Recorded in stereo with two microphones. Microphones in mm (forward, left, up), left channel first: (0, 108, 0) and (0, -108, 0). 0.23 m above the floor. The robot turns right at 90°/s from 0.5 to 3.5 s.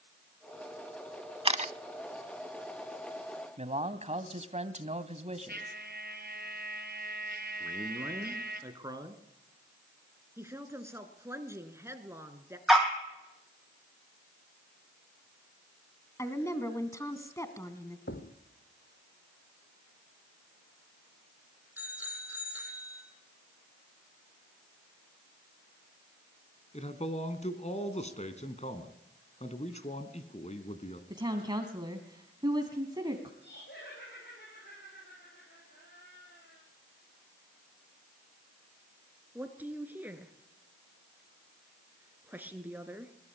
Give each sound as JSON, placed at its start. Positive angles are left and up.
{"t": 1.4, "sound": "a camera shutter", "side_deg": -30, "distance_m": 0.6}
{"t": 3.6, "sound": "a man speaking", "side_deg": -35, "distance_m": 1.6}
{"t": 5.5, "sound": "a trumpet", "side_deg": -50, "distance_m": 2.5}
{"t": 7.6, "sound": "a man speaking", "side_deg": -20, "distance_m": 3.0}
{"t": 10.4, "sound": "a woman speaking", "side_deg": -15, "distance_m": 2.5}
{"t": 12.7, "sound": "a dog barking", "side_deg": 0, "distance_m": 3.5}
{"t": 16.2, "sound": "a woman speaking", "side_deg": 15, "distance_m": 2.0}
{"t": 18.1, "sound": "a thud", "side_deg": 65, "distance_m": 2.5}
{"t": 21.8, "sound": "a bicycle bell", "side_deg": -10, "distance_m": 6.5}
{"t": 26.7, "sound": "a man speaking", "side_deg": 35, "distance_m": 2.0}
{"t": 31.1, "sound": "a woman speaking", "side_deg": -20, "distance_m": 2.0}
{"t": 33.4, "sound": "laughter", "side_deg": 60, "distance_m": 10.0}
{"t": 39.4, "sound": "a woman speaking", "side_deg": -10, "distance_m": 2.5}